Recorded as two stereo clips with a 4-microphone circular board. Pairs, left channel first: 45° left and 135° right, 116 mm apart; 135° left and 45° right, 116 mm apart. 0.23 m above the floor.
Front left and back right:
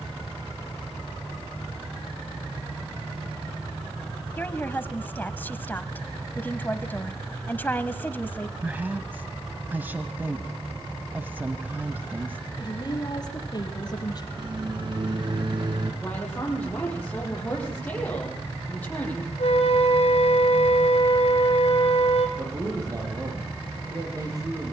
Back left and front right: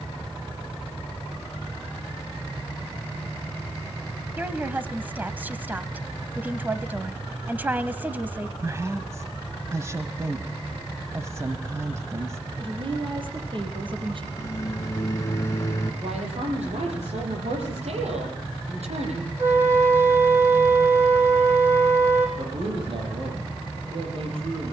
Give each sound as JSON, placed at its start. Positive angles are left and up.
{"t": 4.4, "sound": "a woman speaking", "azimuth_deg": 0, "distance_m": 1.2}
{"t": 8.6, "sound": "a woman speaking", "azimuth_deg": -80, "distance_m": 1.1}
{"t": 12.6, "sound": "a woman speaking", "azimuth_deg": -5, "distance_m": 5.5}
{"t": 14.4, "sound": "a microwave", "azimuth_deg": -170, "distance_m": 2.0}
{"t": 16.0, "sound": "a woman speaking", "azimuth_deg": -30, "distance_m": 8.5}
{"t": 19.4, "sound": "a flute", "azimuth_deg": 20, "distance_m": 3.0}
{"t": 22.4, "sound": "a man speaking", "azimuth_deg": -80, "distance_m": 8.0}